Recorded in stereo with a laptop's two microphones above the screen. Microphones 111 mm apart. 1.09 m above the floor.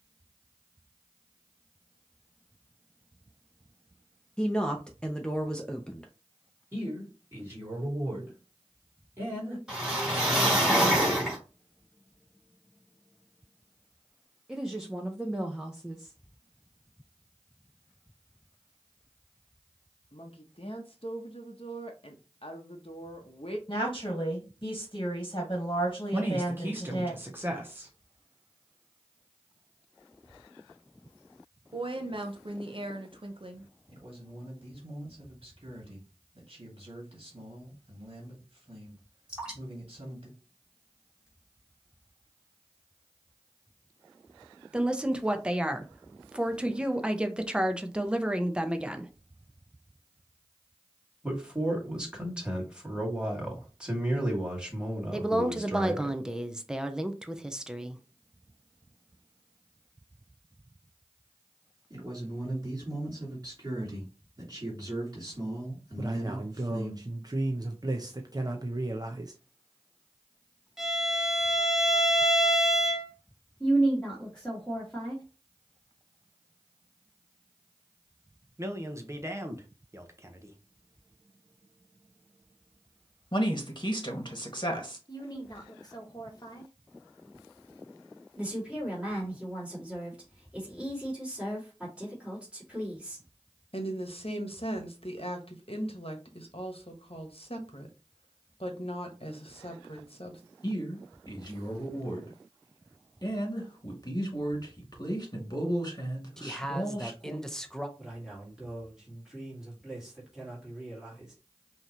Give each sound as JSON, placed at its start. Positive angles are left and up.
{"t": 4.4, "sound": "a woman speaking", "side_deg": 10, "distance_m": 0.7}
{"t": 6.7, "sound": "a man speaking", "side_deg": -25, "distance_m": 3.0}
{"t": 9.7, "sound": "a whoosh", "side_deg": -5, "distance_m": 3.0}
{"t": 14.5, "sound": "a woman speaking", "side_deg": -5, "distance_m": 0.9}
{"t": 20.1, "sound": "a woman speaking", "side_deg": 60, "distance_m": 0.8}
{"t": 23.7, "sound": "a woman speaking", "side_deg": 40, "distance_m": 1.3}
{"t": 26.1, "sound": "a woman speaking", "side_deg": -20, "distance_m": 0.7}
{"t": 31.7, "sound": "a woman speaking", "side_deg": -55, "distance_m": 0.6}
{"t": 33.9, "sound": "a man speaking", "side_deg": -55, "distance_m": 2.0}
{"t": 39.3, "sound": "dripping", "side_deg": -10, "distance_m": 2.5}
{"t": 44.7, "sound": "a woman speaking", "side_deg": -10, "distance_m": 0.5}
{"t": 51.2, "sound": "a man speaking", "side_deg": -10, "distance_m": 2.0}
{"t": 55.1, "sound": "a woman speaking", "side_deg": -5, "distance_m": 0.6}
{"t": 61.9, "sound": "a man speaking", "side_deg": -40, "distance_m": 3.0}
{"t": 66.0, "sound": "a man speaking", "side_deg": -35, "distance_m": 0.5}
{"t": 70.8, "sound": "a violin", "side_deg": -5, "distance_m": 1.4}
{"t": 73.6, "sound": "a woman speaking", "side_deg": 5, "distance_m": 1.5}
{"t": 78.6, "sound": "a man speaking", "side_deg": -25, "distance_m": 1.1}
{"t": 83.3, "sound": "a woman speaking", "side_deg": 45, "distance_m": 1.6}
{"t": 85.1, "sound": "a woman speaking", "side_deg": 35, "distance_m": 1.0}
{"t": 88.4, "sound": "a woman speaking", "side_deg": -10, "distance_m": 2.5}
{"t": 93.7, "sound": "a woman speaking", "side_deg": 60, "distance_m": 1.2}
{"t": 100.6, "sound": "a man speaking", "side_deg": 40, "distance_m": 2.5}
{"t": 106.4, "sound": "a man speaking", "side_deg": 5, "distance_m": 0.6}
{"t": 108.0, "sound": "a man speaking", "side_deg": -5, "distance_m": 2.0}